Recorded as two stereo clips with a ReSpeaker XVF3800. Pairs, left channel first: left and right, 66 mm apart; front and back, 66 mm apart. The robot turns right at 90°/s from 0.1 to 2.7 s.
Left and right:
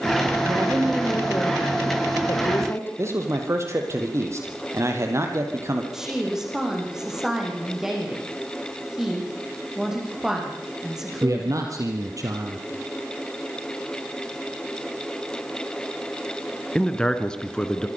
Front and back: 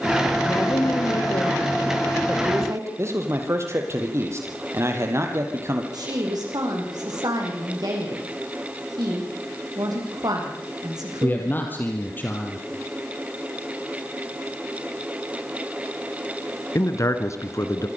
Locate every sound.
0.4 s a woman speaking: 60° right, 6 m; by 2.9 s 145° left, 6 m
3.0 s a man speaking: 135° right, 5 m
5.9 s a woman speaking: 170° right, 8 m
11.2 s a man speaking: 60° right, 4 m
16.8 s a man speaking: 15° left, 2.5 m